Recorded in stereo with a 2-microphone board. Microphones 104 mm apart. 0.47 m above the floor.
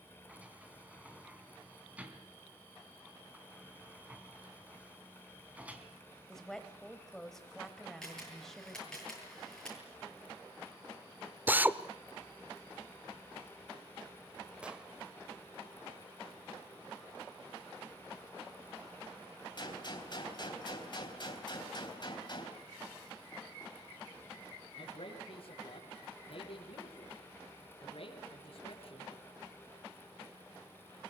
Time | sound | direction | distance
0.3 | a sliding door | 15° right (ahead or behind) | 3 m
6.3 | a woman speaking | 5° left (ahead or behind) | 3 m
8.0 | a camera shutter | 5° left (ahead or behind) | 9 m
11.5 | a drill | 15° right (ahead or behind) | 0.9 m
14.6 | an explosion | 10° right (ahead or behind) | 1.3 m
19.6 | a gunshot | 45° left (ahead or behind) | 3.5 m
24.8 | a man speaking | 65° left (ahead or behind) | 5.5 m